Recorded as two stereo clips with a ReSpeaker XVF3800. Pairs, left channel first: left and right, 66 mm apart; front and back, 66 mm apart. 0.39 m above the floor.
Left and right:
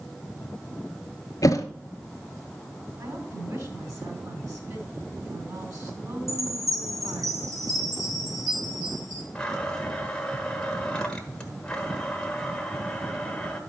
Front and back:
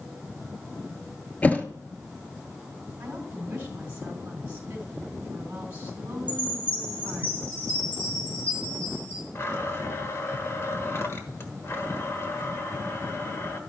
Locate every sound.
1.4 s a thud: 65° left, 0.9 m
3.0 s a woman speaking: 115° right, 3.5 m
6.3 s a chime: 65° right, 5 m
9.3 s a blender: 15° left, 1.4 m